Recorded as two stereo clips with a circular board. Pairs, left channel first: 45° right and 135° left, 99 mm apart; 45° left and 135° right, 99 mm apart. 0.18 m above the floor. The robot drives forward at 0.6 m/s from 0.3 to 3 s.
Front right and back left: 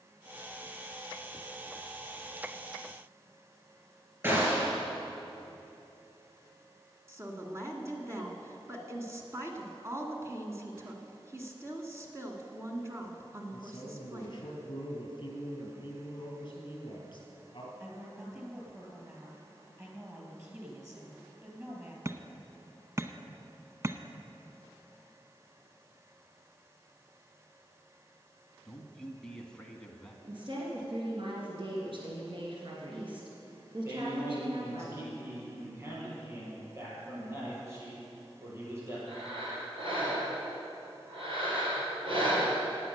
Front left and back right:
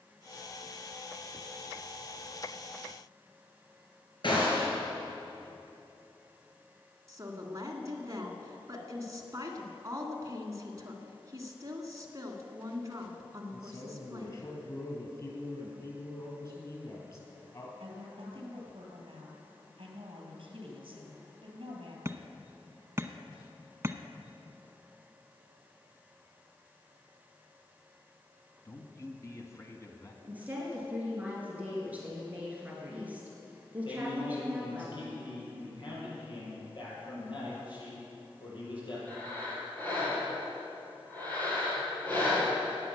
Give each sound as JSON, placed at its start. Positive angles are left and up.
{"t": 4.2, "sound": "a gunshot", "azimuth_deg": 70, "distance_m": 4.0}
{"t": 7.1, "sound": "a woman speaking", "azimuth_deg": -175, "distance_m": 1.9}
{"t": 13.5, "sound": "a man speaking", "azimuth_deg": 0, "distance_m": 3.0}
{"t": 17.8, "sound": "a woman speaking", "azimuth_deg": -165, "distance_m": 3.5}
{"t": 22.1, "sound": "hammering", "azimuth_deg": 180, "distance_m": 0.7}
{"t": 28.6, "sound": "a man speaking", "azimuth_deg": 30, "distance_m": 1.4}
{"t": 30.2, "sound": "a woman speaking", "azimuth_deg": 155, "distance_m": 3.0}
{"t": 33.9, "sound": "a man speaking", "azimuth_deg": 75, "distance_m": 5.5}
{"t": 39.1, "sound": "breathing", "azimuth_deg": 115, "distance_m": 4.5}